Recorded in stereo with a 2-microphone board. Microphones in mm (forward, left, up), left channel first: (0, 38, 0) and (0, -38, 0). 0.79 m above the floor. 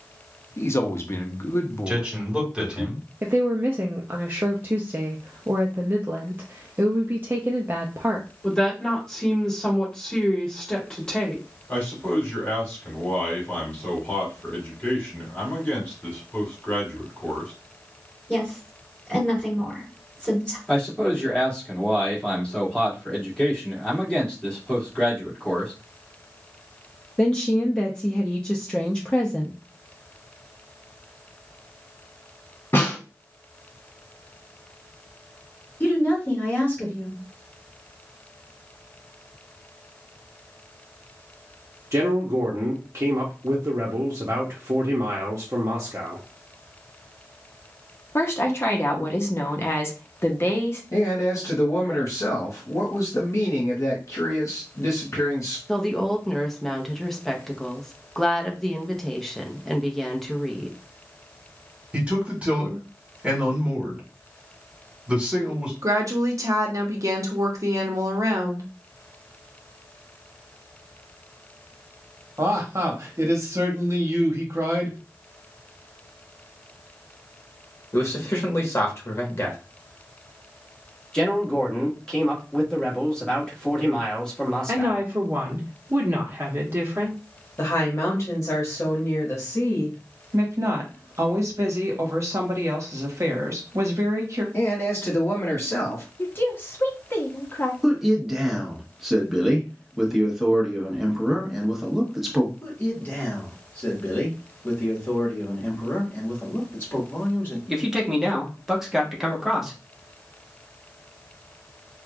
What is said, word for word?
He's always been a good boy. Chechen looked at him. If they were missing on a Shrove Tuesday or at the Midland, it would be taken in bad part. Would that not seem a somewhat serious step to take? I suppose you're asking why, if I'm so hot for education, I'm against this postgraduate course. Yes, and nothing more. Since I suppose you're asking why, if I'm so hot for education, I'm against this postgraduate course. Then she and Betsy had each a strange present. You do nothing I ask of you. General Gordon came up with the rebels about forty miles from Moscow. First, I tried out what is known as the Bays. And as to the woman herself, what was the meaning of that curious disappearing? So the old nurse mounted her spectacles, glad of the invitation, and began to read. He took the tiller and unmoored. The sail was... Gradually, Tad now began to work the animal around. Ah, it is certainly you, he cried. It was sufficiently soft to prevent death. General Gordon came up with the rebels about forty miles from Moscow. And I, for one, would not have it different. The high mountains are so near the sea. McNutt, always busy over somebody else's affairs, was very curious. And as to the woman herself... You dear sweet thing, cried. Put it down, said Billy, with the authority of an emperor and with a look that spoke... Put it down, said Billy, with the authority of an emperor and with a look that spoke volumes. And if you take me now, Buck's got to come across.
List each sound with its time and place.
0.6 s a man speaking: 40° left (ahead or behind), 0.7 m
1.9 s a man speaking: 10° right (ahead or behind), 1.8 m
3.2 s a woman speaking: 30° right (ahead or behind), 0.5 m
8.4 s a woman speaking: 10° left (ahead or behind), 2.5 m
11.7 s a man speaking: 20° left (ahead or behind), 3 m
18.3 s a woman speaking: 15° left (ahead or behind), 3 m
20.7 s a man speaking: 15° left (ahead or behind), 2.5 m
27.2 s a woman speaking: 10° left (ahead or behind), 0.6 m
32.7 s a snare drum: 30° left (ahead or behind), 2.5 m
35.8 s a woman speaking: 30° left (ahead or behind), 3 m
41.9 s a man speaking: 40° right (ahead or behind), 0.9 m
48.1 s a woman speaking: 35° left (ahead or behind), 0.9 m
50.9 s a man speaking: 45° left (ahead or behind), 1.3 m
55.7 s a woman speaking: 5° left (ahead or behind), 0.7 m
61.9 s a man speaking: 15° right (ahead or behind), 1.9 m
65.8 s a woman speaking: 55° right (ahead or behind), 1.0 m
72.4 s a man speaking: 45° right (ahead or behind), 1.1 m
77.9 s a man speaking: 40° left (ahead or behind), 1.2 m
81.1 s a man speaking: 10° left (ahead or behind), 1.4 m
84.7 s a woman speaking: 35° right (ahead or behind), 1.1 m
87.6 s a woman speaking: 45° left (ahead or behind), 1.3 m
90.3 s a woman speaking: 50° right (ahead or behind), 1.2 m
94.5 s a man speaking: 35° left (ahead or behind), 1.9 m
96.2 s a woman speaking: 30° left (ahead or behind), 1.0 m
97.8 s a man speaking: 5° right (ahead or behind), 1.1 m
102.6 s a man speaking: 25° left (ahead or behind), 1.4 m
107.7 s a man speaking: 5° right (ahead or behind), 1.1 m